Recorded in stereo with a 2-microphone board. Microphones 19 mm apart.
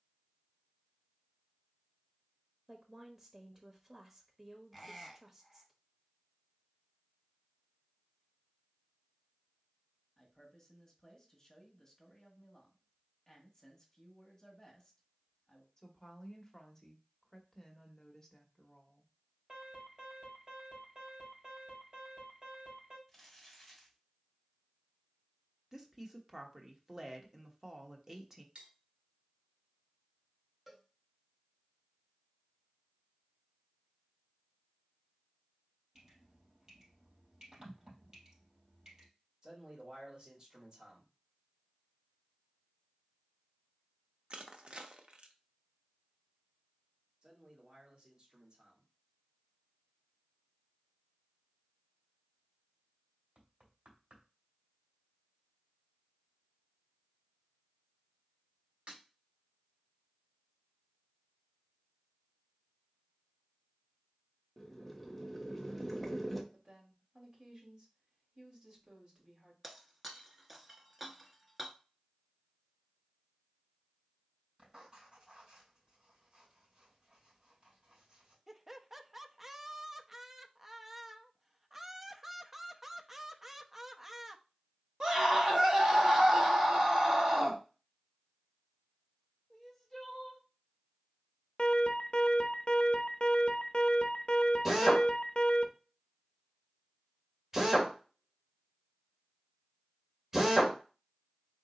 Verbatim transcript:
Like wine stain to a flask, the old distrusts. I purpose in this place to show you the story of Milan. And since few words are best, I w- So Polly and Phronsie crept in unnoticed after all. This piece of property fled in the fall of eighteen. Suddenly the wireless instruments hum. Suddenly the wireless instruments hum. But then, on occasions, he was disposed to be hard.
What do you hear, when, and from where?
2.7 s a woman speaking: 25° right (ahead or behind), 0.8 m
4.7 s a squeak: 5° right (ahead or behind), 1.1 m
10.2 s a man speaking: 25° left (ahead or behind), 1.5 m
15.8 s a woman speaking: 20° left (ahead or behind), 1.0 m
19.5 s an alarm: 50° right (ahead or behind), 3 m
23.1 s crumpling: 5° left (ahead or behind), 2.5 m
25.7 s a woman speaking: 25° right (ahead or behind), 0.9 m
28.6 s cutlery clinking: 65° right (ahead or behind), 1.6 m
30.7 s a cowbell: 10° right (ahead or behind), 0.8 m
36.0 s dripping: 25° right (ahead or behind), 3.5 m
39.4 s a man speaking: 35° right (ahead or behind), 3 m
44.3 s crushing: 50° right (ahead or behind), 0.7 m
47.2 s a man speaking: 50° right (ahead or behind), 2.0 m
53.4 s knocking: 80° right, 2.5 m
58.9 s breaking glass: 70° right (ahead or behind), 2.5 m
64.6 s boiling: centre (ahead or behind), 0.9 m
66.5 s a woman speaking: 40° right (ahead or behind), 2.5 m
69.6 s breaking glass: 5° right (ahead or behind), 0.9 m
74.6 s writing: 45° right (ahead or behind), 3.5 m
78.5 s laughter: 20° right (ahead or behind), 0.5 m
85.0 s a scream: 30° right (ahead or behind), 1.5 m
89.5 s crying: 10° left (ahead or behind), 1.4 m
91.6 s an alarm: 40° left (ahead or behind), 0.7 m
94.7 s a drill: 20° right (ahead or behind), 1.4 m